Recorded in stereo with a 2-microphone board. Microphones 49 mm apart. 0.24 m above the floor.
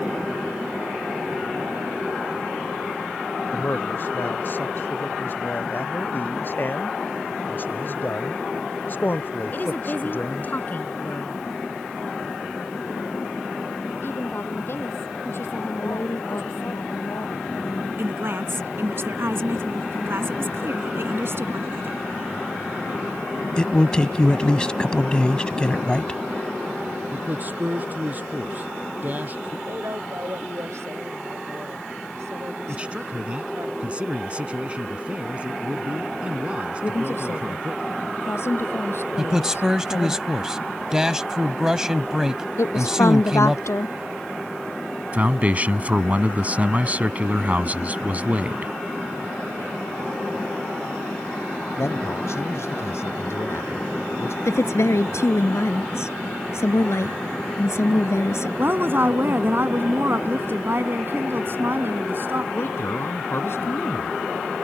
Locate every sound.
3.5 s a man speaking: 40° left (ahead or behind)
9.5 s a woman speaking: 40° left (ahead or behind)
14.0 s a woman speaking: 55° left (ahead or behind)
15.8 s a woman speaking: 75° left (ahead or behind)
18.0 s a woman speaking: 55° right (ahead or behind)
23.6 s a man speaking: 20° left (ahead or behind)
27.1 s a man speaking: 40° right (ahead or behind)
29.7 s a woman speaking: 70° right (ahead or behind)
32.7 s a man speaking: 25° right (ahead or behind)
36.8 s a woman speaking: 60° left (ahead or behind)
39.2 s a man speaking: 10° right (ahead or behind)
42.6 s a woman speaking: 80° left
45.1 s a man speaking: 30° right (ahead or behind)
51.8 s a man speaking: 70° left (ahead or behind)
54.5 s a woman speaking: 70° left (ahead or behind)
58.6 s a woman speaking: 50° right (ahead or behind)
62.5 s a man speaking: 60° left (ahead or behind)